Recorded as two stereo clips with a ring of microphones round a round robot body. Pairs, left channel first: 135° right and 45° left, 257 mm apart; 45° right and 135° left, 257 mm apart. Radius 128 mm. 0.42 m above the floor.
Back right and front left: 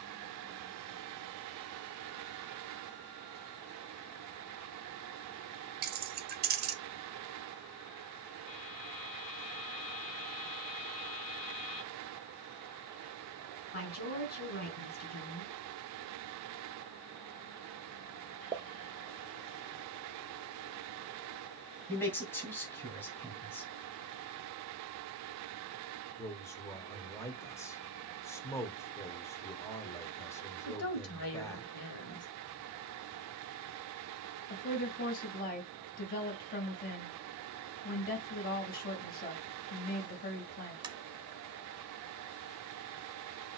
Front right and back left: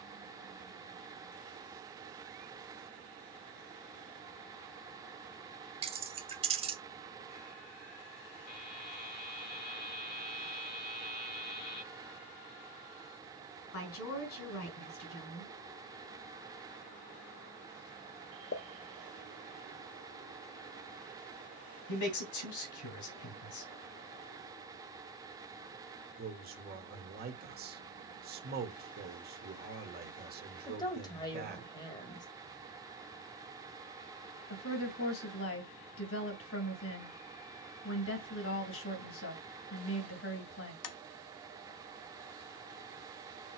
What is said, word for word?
By George, you're right, Mister German. He makes it too secure as humans. Those who are unlike us smoked those who are like us and drove them back. Don't tie your own hands. A further force of life developed from within, when death lit all the shortness up and made the hurried plank.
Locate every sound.
5.8 s keys jangling: 75° left, 0.9 m
8.5 s a buzzer: 100° right, 2.5 m
13.7 s a woman speaking: 85° right, 4.5 m
18.5 s a pop: 15° right, 0.5 m
21.9 s a man speaking: 55° right, 3 m
26.2 s a man speaking: 150° left, 1.5 m
30.6 s a woman speaking: 120° right, 2 m
34.5 s a woman speaking: 80° right, 3 m
40.8 s tapping: 30° right, 0.9 m